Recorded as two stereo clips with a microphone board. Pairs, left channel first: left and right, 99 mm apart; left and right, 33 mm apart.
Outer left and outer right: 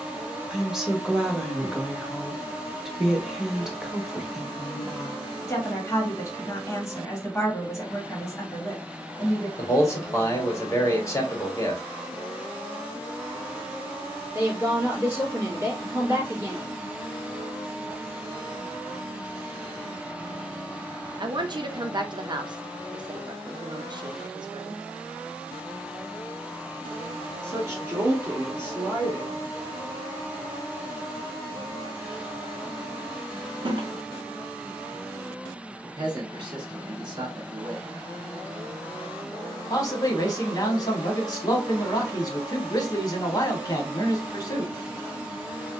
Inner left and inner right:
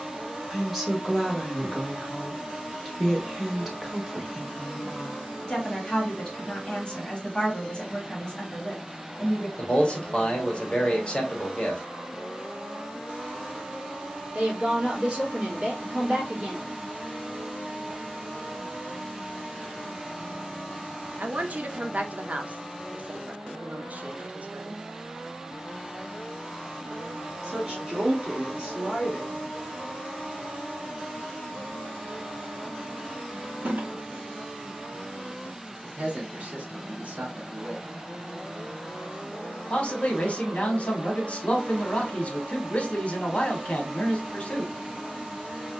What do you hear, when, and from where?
0.5 s a woman speaking: 5° right (ahead or behind), 1.0 m
5.5 s a woman speaking: 30° left (ahead or behind), 1.4 m
9.6 s a man speaking: 30° left (ahead or behind), 1.1 m
14.3 s a woman speaking: 25° right (ahead or behind), 1.9 m
21.2 s a woman speaking: 45° right (ahead or behind), 0.6 m
27.4 s a woman speaking: 25° right (ahead or behind), 2.5 m
33.6 s a toilet flushing: 50° right (ahead or behind), 0.7 m
35.8 s a man speaking: 40° right (ahead or behind), 1.4 m
39.7 s a man speaking: 40° left (ahead or behind), 1.3 m